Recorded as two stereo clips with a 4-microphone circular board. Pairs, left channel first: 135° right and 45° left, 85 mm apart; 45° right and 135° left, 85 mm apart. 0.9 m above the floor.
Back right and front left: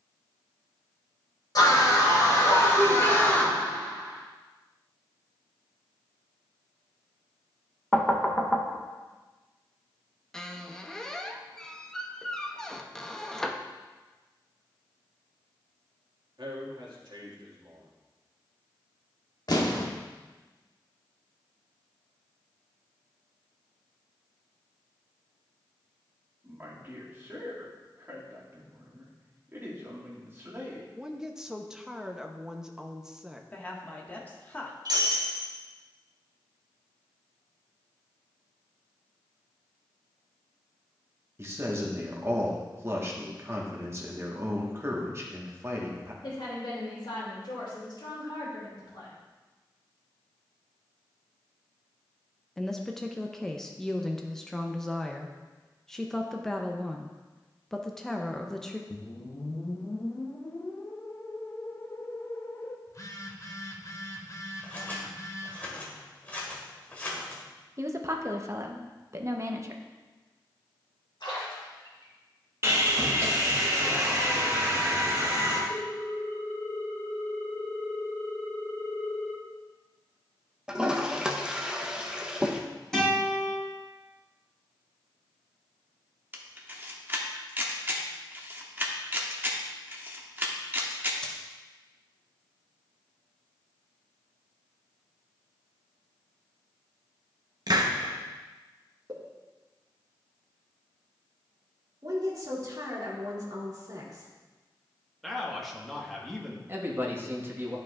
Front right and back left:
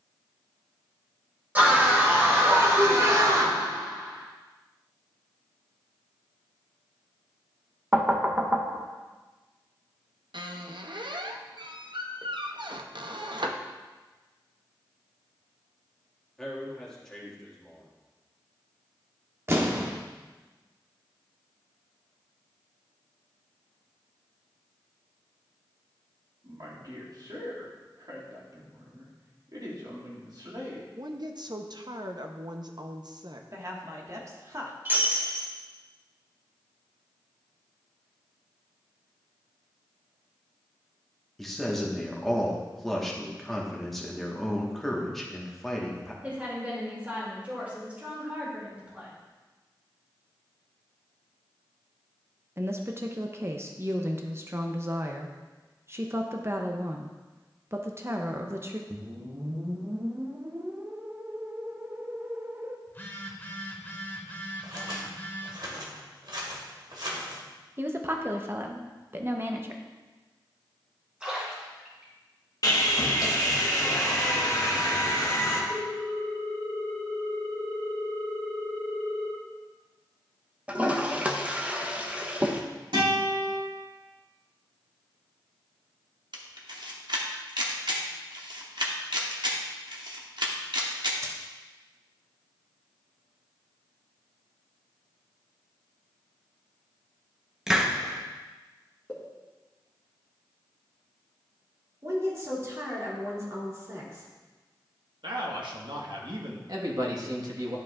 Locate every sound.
1.6 s a scream: 155° right, 2.0 m; by 3.6 s 160° left, 1.4 m
7.9 s knocking: straight behind, 0.6 m
10.3 s a squeak: 145° left, 0.5 m
16.4 s a man speaking: 35° left, 1.6 m
19.5 s an explosion: 165° right, 0.9 m
26.4 s a man speaking: 105° left, 2.0 m
31.0 s a woman speaking: 130° left, 0.6 m
33.5 s a woman speaking: 165° left, 1.2 m
34.9 s breaking glass: 75° left, 2 m
41.4 s a man speaking: 40° left, 1.0 m
46.2 s a woman speaking: 155° right, 2.5 m
52.6 s a woman speaking: 150° left, 0.5 m
58.9 s a whoosh: 170° right, 0.6 m
62.9 s a phone buzzing: 105° right, 0.8 m
64.6 s scissors: 155° left, 1.4 m
67.8 s a woman speaking: 85° left, 0.7 m
71.2 s a splash: 150° right, 2.5 m
72.6 s sawing: 5° right, 1.2 m
75.7 s a ringtone: 145° right, 2.0 m
80.7 s a toilet flushing: 105° left, 0.6 m
82.9 s a guitar: 145° left, 3.5 m
86.3 s a camera shutter: 110° left, 0.9 m
91.2 s a dropped coin: 155° left, 0.9 m
97.7 s a hiss: 55° left, 0.8 m
99.1 s a pop: 15° left, 1.6 m
102.0 s a woman speaking: 85° left, 2 m
105.2 s a man speaking: 140° left, 1.3 m
106.7 s a man speaking: 105° left, 1.2 m